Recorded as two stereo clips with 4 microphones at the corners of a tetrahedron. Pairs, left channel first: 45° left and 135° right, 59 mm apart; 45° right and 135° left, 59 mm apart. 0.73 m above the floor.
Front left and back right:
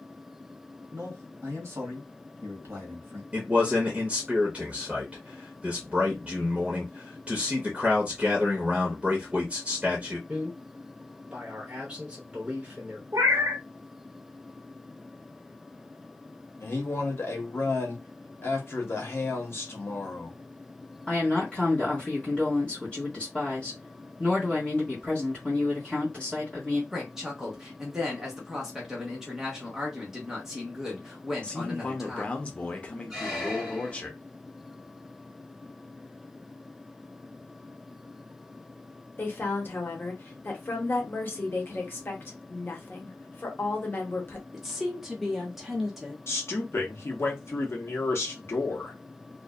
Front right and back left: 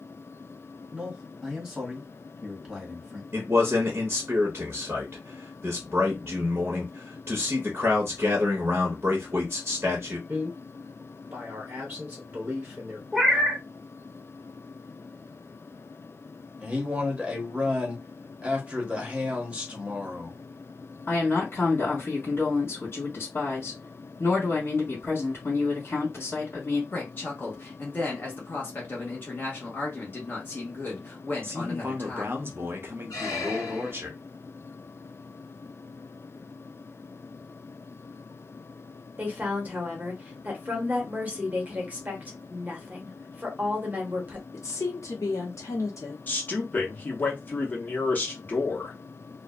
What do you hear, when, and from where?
0.9 s a man speaking: 140° right, 1.3 m
3.3 s a man speaking: 165° left, 0.7 m
10.3 s a man speaking: 165° left, 0.8 m
13.1 s a cat meowing: 140° right, 0.8 m
16.6 s a man speaking: 75° left, 0.9 m
21.1 s a woman speaking: 20° right, 1.4 m
26.9 s a woman speaking: 55° right, 1.2 m
31.4 s a man speaking: 105° left, 0.7 m
33.1 s a squeak: 55° right, 1.4 m
39.2 s a woman speaking: 85° left, 0.9 m
44.5 s a woman speaking: 50° right, 1.0 m
46.3 s a man speaking: 5° left, 0.9 m